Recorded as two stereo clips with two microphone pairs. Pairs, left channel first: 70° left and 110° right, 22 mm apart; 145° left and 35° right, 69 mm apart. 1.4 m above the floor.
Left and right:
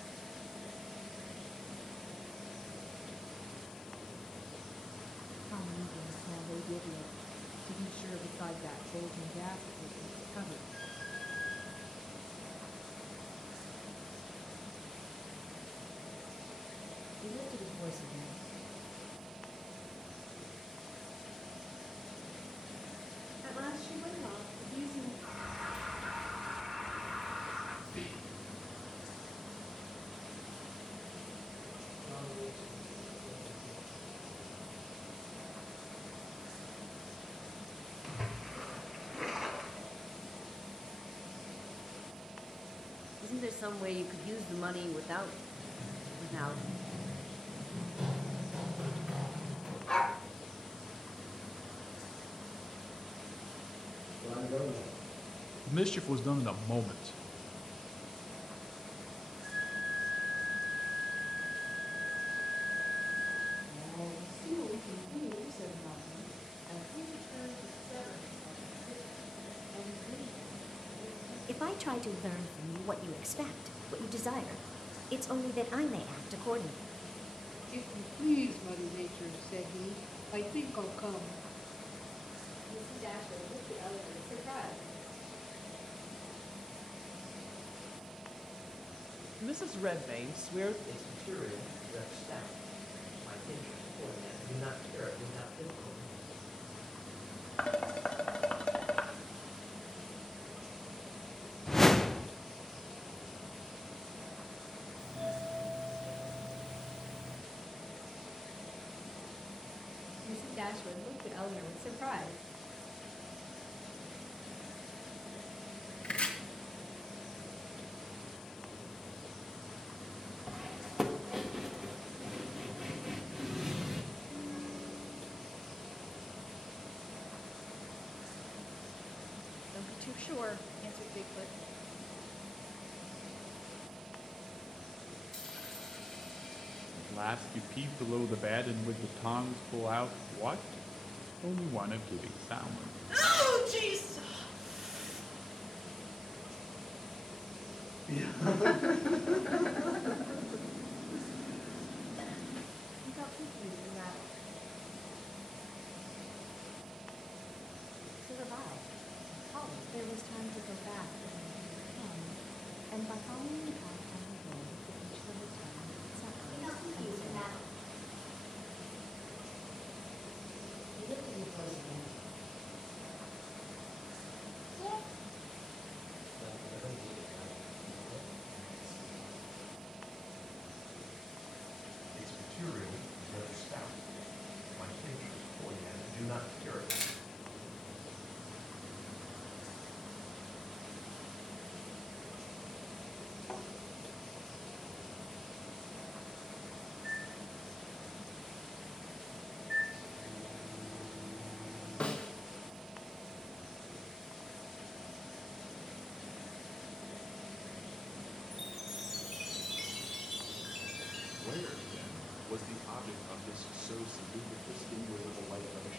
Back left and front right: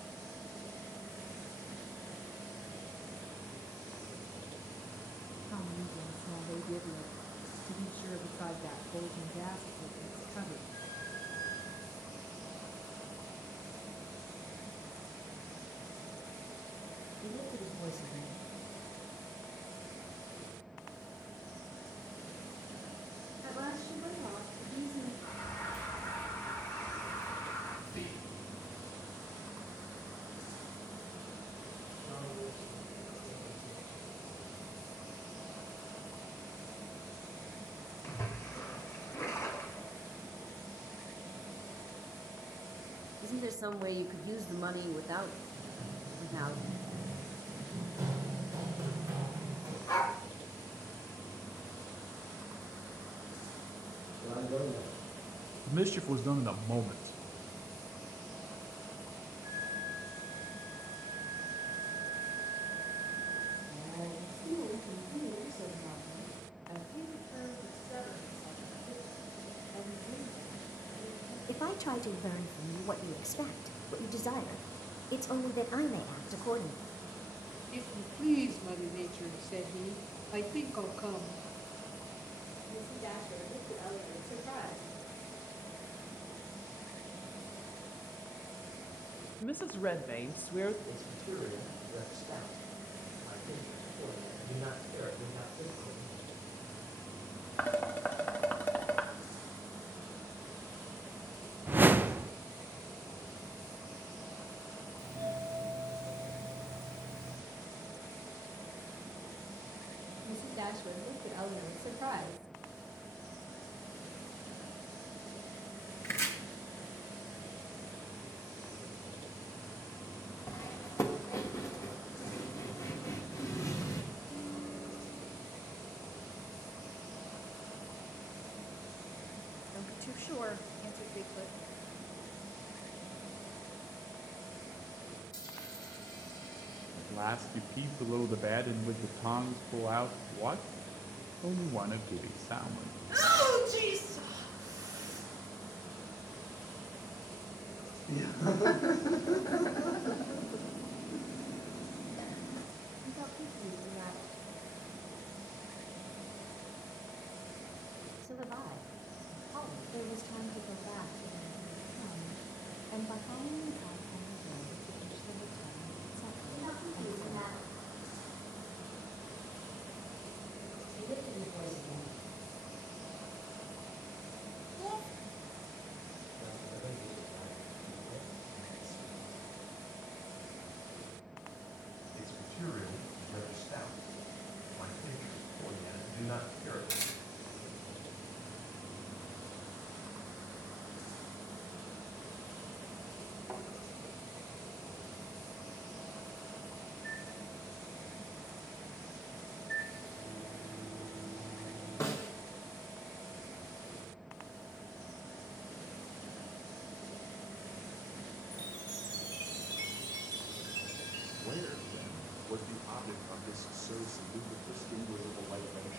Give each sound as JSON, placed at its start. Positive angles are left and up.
{"t": 5.5, "sound": "a woman speaking", "azimuth_deg": 80, "distance_m": 1.1}
{"t": 10.7, "sound": "a squeak", "azimuth_deg": 135, "distance_m": 4.5}
{"t": 17.2, "sound": "a man speaking", "azimuth_deg": -175, "distance_m": 2.5}
{"t": 23.4, "sound": "a woman speaking", "azimuth_deg": -65, "distance_m": 4.0}
{"t": 25.2, "sound": "an alarm", "azimuth_deg": -175, "distance_m": 4.0}
{"t": 27.9, "sound": "whispering", "azimuth_deg": 110, "distance_m": 2.0}
{"t": 32.0, "sound": "a man speaking", "azimuth_deg": -155, "distance_m": 3.5}
{"t": 38.0, "sound": "a splash", "azimuth_deg": 180, "distance_m": 2.0}
{"t": 43.2, "sound": "a woman speaking", "azimuth_deg": -70, "distance_m": 0.9}
{"t": 45.5, "sound": "running footsteps", "azimuth_deg": -35, "distance_m": 3.5}
{"t": 49.9, "sound": "a dog barking", "azimuth_deg": 130, "distance_m": 2.0}
{"t": 54.2, "sound": "a man speaking", "azimuth_deg": -100, "distance_m": 3.0}
{"t": 55.7, "sound": "a man speaking", "azimuth_deg": 10, "distance_m": 0.6}
{"t": 59.4, "sound": "a flute", "azimuth_deg": -50, "distance_m": 7.0}
{"t": 63.7, "sound": "a woman speaking", "azimuth_deg": -15, "distance_m": 2.0}
{"t": 66.9, "sound": "a woman speaking", "azimuth_deg": -175, "distance_m": 6.0}
{"t": 71.5, "sound": "a woman speaking", "azimuth_deg": 175, "distance_m": 0.9}
{"t": 77.7, "sound": "a woman speaking", "azimuth_deg": 55, "distance_m": 1.4}
{"t": 82.7, "sound": "a woman speaking", "azimuth_deg": -175, "distance_m": 6.5}
{"t": 89.4, "sound": "a woman speaking", "azimuth_deg": -155, "distance_m": 0.8}
{"t": 90.9, "sound": "a man speaking", "azimuth_deg": -50, "distance_m": 5.5}
{"t": 97.6, "sound": "dishes clattering", "azimuth_deg": 85, "distance_m": 1.0}
{"t": 101.7, "sound": "a whoosh", "azimuth_deg": 5, "distance_m": 0.5}
{"t": 105.0, "sound": "a doorbell", "azimuth_deg": -55, "distance_m": 3.5}
{"t": 110.2, "sound": "a woman speaking", "azimuth_deg": -55, "distance_m": 1.5}
{"t": 116.0, "sound": "chopping", "azimuth_deg": 95, "distance_m": 1.8}
{"t": 120.5, "sound": "cutlery clinking", "azimuth_deg": 180, "distance_m": 1.3}
{"t": 124.1, "sound": "a piano", "azimuth_deg": -160, "distance_m": 4.5}
{"t": 129.7, "sound": "a woman speaking", "azimuth_deg": 90, "distance_m": 0.8}
{"t": 135.3, "sound": "a dropped coin", "azimuth_deg": 150, "distance_m": 3.5}
{"t": 137.0, "sound": "a man speaking", "azimuth_deg": -75, "distance_m": 0.8}
{"t": 143.0, "sound": "a shout", "azimuth_deg": -50, "distance_m": 3.0}
{"t": 148.1, "sound": "laughter", "azimuth_deg": 120, "distance_m": 0.6}
{"t": 153.1, "sound": "a woman speaking", "azimuth_deg": -40, "distance_m": 1.0}
{"t": 158.2, "sound": "a woman speaking", "azimuth_deg": -75, "distance_m": 1.4}
{"t": 159.9, "sound": "a woman speaking", "azimuth_deg": 125, "distance_m": 1.5}
{"t": 166.5, "sound": "a woman speaking", "azimuth_deg": -50, "distance_m": 6.0}
{"t": 171.0, "sound": "a man speaking", "azimuth_deg": -140, "distance_m": 5.5}
{"t": 174.8, "sound": "a child speaking", "azimuth_deg": 55, "distance_m": 0.6}
{"t": 176.4, "sound": "a man speaking", "azimuth_deg": -55, "distance_m": 8.0}
{"t": 182.2, "sound": "a man speaking", "azimuth_deg": 155, "distance_m": 7.5}
{"t": 186.9, "sound": "a camera shutter", "azimuth_deg": 160, "distance_m": 4.0}
{"t": 193.5, "sound": "a thud", "azimuth_deg": 10, "distance_m": 1.9}
{"t": 197.0, "sound": "a microwave", "azimuth_deg": -140, "distance_m": 4.5}
{"t": 202.0, "sound": "a snare drum", "azimuth_deg": 100, "distance_m": 1.9}
{"t": 208.5, "sound": "a chime", "azimuth_deg": -40, "distance_m": 2.0}
{"t": 211.4, "sound": "a man speaking", "azimuth_deg": -80, "distance_m": 1.3}
{"t": 214.7, "sound": "a man speaking", "azimuth_deg": -85, "distance_m": 2.5}